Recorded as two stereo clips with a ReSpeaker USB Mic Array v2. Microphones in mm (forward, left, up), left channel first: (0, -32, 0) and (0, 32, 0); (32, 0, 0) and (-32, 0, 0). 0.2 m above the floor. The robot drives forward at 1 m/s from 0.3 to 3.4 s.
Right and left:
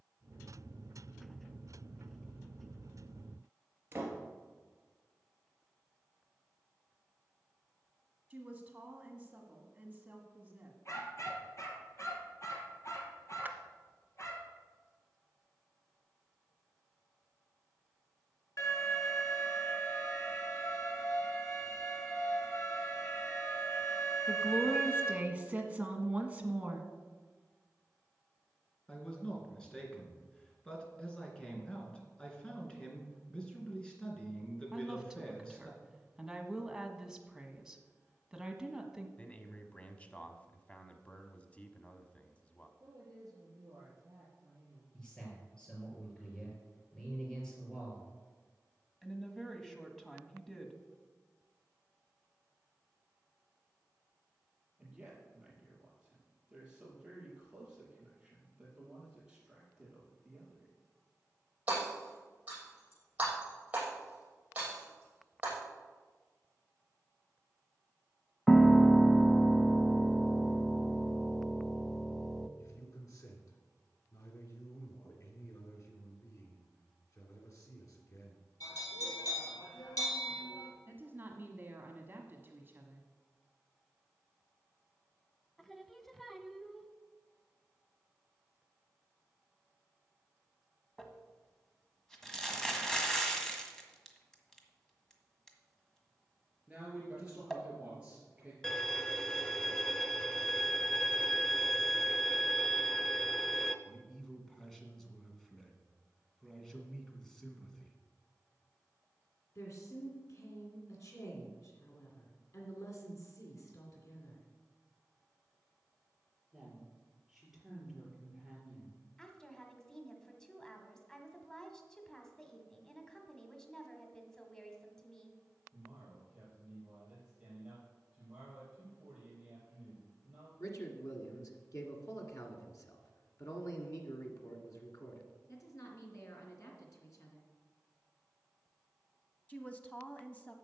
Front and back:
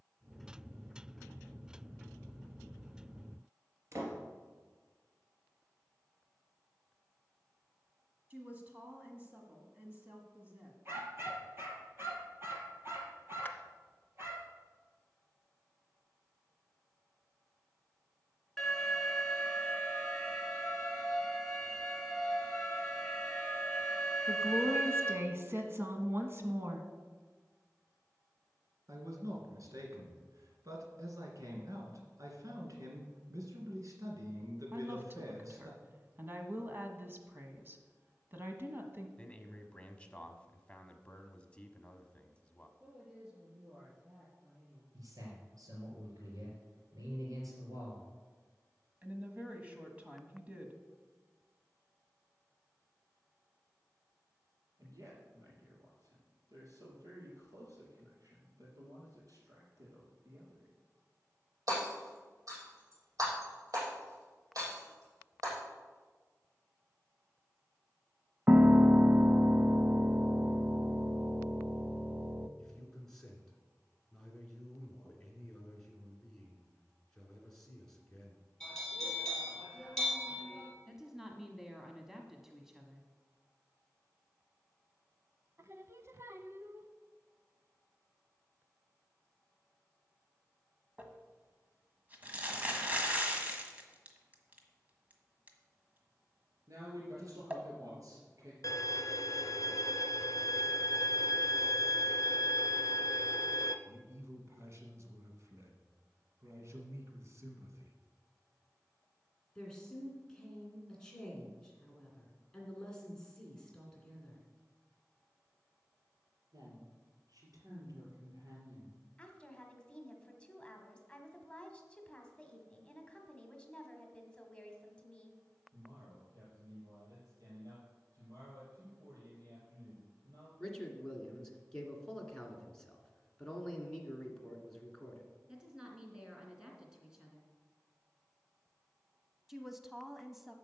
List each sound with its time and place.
3.9 s a door slam: 145° left, 2.5 m
8.3 s a woman speaking: 140° left, 1.5 m
10.8 s a dog barking: 130° right, 2 m
13.4 s a clap: 45° left, 1.0 m
18.6 s an alarm: 85° right, 2.5 m
24.3 s a woman speaking: 150° left, 1.5 m
28.9 s a man speaking: 165° right, 3 m
34.7 s a woman speaking: 165° left, 1.4 m
39.2 s a man speaking: 50° right, 1.1 m
42.8 s a man speaking: 105° left, 5.5 m
44.9 s a man speaking: 170° right, 4.5 m
49.0 s a woman speaking: 160° right, 1.5 m
54.8 s a man speaking: 165° left, 4.5 m
61.7 s hammering: 155° left, 6 m
68.5 s a piano: 170° right, 0.5 m
72.6 s a man speaking: 80° right, 3 m
78.6 s a bell: 80° right, 3.5 m
80.9 s a woman speaking: 105° left, 1.1 m
85.6 s singing: 175° right, 0.7 m
91.0 s crumpling: 160° right, 1.5 m
96.7 s a man speaking: 160° left, 3.5 m
98.6 s a violin: 10° right, 0.8 m
103.8 s a man speaking: 170° right, 2 m
109.5 s a woman speaking: 75° right, 3 m
116.5 s a woman speaking: 175° left, 4.5 m
119.2 s a woman speaking: 30° right, 1.5 m
125.7 s a man speaking: 165° left, 5.5 m
130.6 s a man speaking: 75° right, 2.0 m
135.5 s a woman speaking: 100° right, 3 m
139.5 s a woman speaking: 100° right, 1.0 m